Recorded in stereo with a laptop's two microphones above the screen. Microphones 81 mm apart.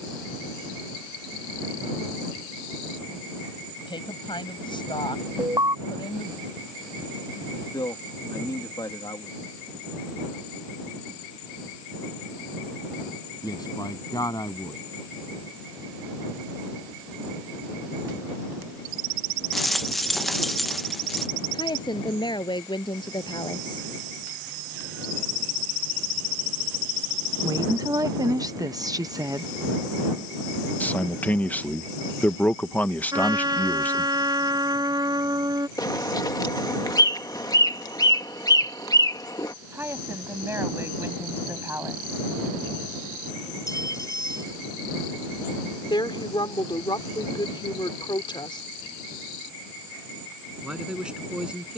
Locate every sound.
3.9 s a woman speaking: 75° left (ahead or behind)
5.4 s an alarm: 50° right (ahead or behind)
7.7 s a man speaking: 60° left (ahead or behind)
13.4 s a man speaking: 50° left (ahead or behind)
19.5 s a rattle: 5° left (ahead or behind)
21.5 s a woman speaking: 65° left (ahead or behind)
27.4 s a woman speaking: 45° right (ahead or behind)
30.8 s a man speaking: 20° left (ahead or behind)
33.1 s a trumpet: 55° right (ahead or behind)
35.8 s a bird: 50° left (ahead or behind)
39.7 s a woman speaking: 30° right (ahead or behind)
43.7 s a clink: 40° left (ahead or behind)
45.9 s a woman speaking: 70° left (ahead or behind)
50.6 s a man speaking: 10° right (ahead or behind)